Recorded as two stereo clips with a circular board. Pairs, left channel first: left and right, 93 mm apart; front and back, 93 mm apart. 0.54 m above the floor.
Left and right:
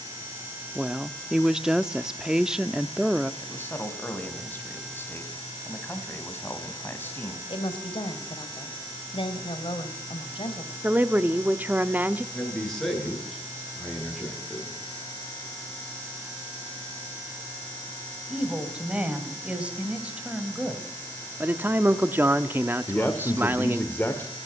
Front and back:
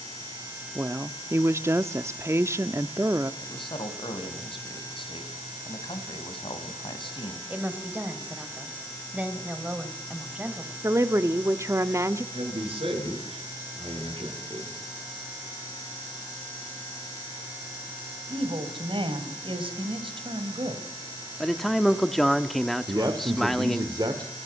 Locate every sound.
0.8 s a woman speaking: 170° right, 0.7 m
3.4 s a man speaking: 20° left, 3 m
7.5 s a woman speaking: 105° left, 2.5 m
10.8 s a woman speaking: 150° right, 0.9 m
12.3 s a man speaking: 175° left, 8 m
18.3 s a woman speaking: 170° right, 3 m
21.4 s a man speaking: 85° right, 1.0 m
22.9 s a man speaking: 155° left, 1.7 m